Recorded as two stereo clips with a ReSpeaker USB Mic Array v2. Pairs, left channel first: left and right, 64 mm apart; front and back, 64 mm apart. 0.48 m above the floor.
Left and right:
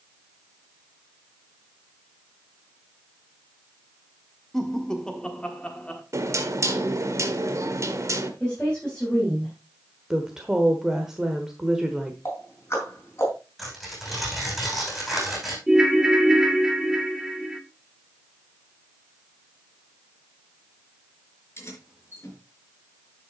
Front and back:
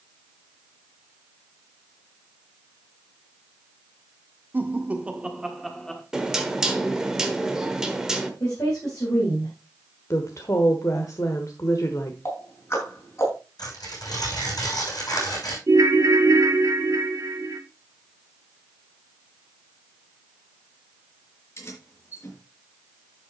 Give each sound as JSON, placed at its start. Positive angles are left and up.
{"t": 4.5, "sound": "laughter", "azimuth_deg": 170, "distance_m": 1.5}
{"t": 6.1, "sound": "knocking", "azimuth_deg": -100, "distance_m": 1.3}
{"t": 8.4, "sound": "a woman speaking", "azimuth_deg": 20, "distance_m": 3.5}
{"t": 10.1, "sound": "a woman speaking", "azimuth_deg": -10, "distance_m": 1.2}
{"t": 12.2, "sound": "ticking", "azimuth_deg": 45, "distance_m": 4.0}
{"t": 13.6, "sound": "tearing paper", "azimuth_deg": 0, "distance_m": 6.5}
{"t": 15.7, "sound": "a ringtone", "azimuth_deg": -170, "distance_m": 1.0}
{"t": 21.6, "sound": "keys jangling", "azimuth_deg": 40, "distance_m": 4.5}